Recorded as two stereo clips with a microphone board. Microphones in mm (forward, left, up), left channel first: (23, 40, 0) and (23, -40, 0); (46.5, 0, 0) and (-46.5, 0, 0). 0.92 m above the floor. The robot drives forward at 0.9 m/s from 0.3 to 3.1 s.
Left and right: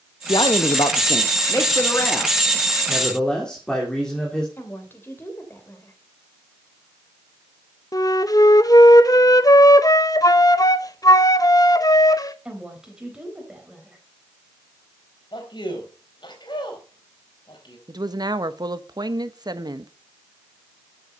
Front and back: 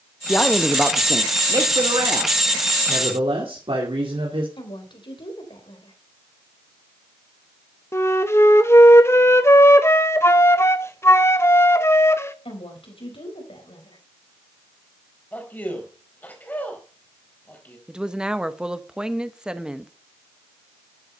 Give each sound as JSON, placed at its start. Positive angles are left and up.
{"t": 0.3, "sound": "a man speaking", "azimuth_deg": 70, "distance_m": 0.9}
{"t": 2.9, "sound": "a man speaking", "azimuth_deg": 170, "distance_m": 2.5}
{"t": 4.6, "sound": "a woman speaking", "azimuth_deg": 30, "distance_m": 3.5}
{"t": 7.9, "sound": "a flute", "azimuth_deg": 60, "distance_m": 0.9}
{"t": 12.4, "sound": "a woman speaking", "azimuth_deg": -10, "distance_m": 4.5}
{"t": 15.3, "sound": "a man speaking", "azimuth_deg": 75, "distance_m": 4.0}
{"t": 17.9, "sound": "a woman speaking", "azimuth_deg": -100, "distance_m": 0.9}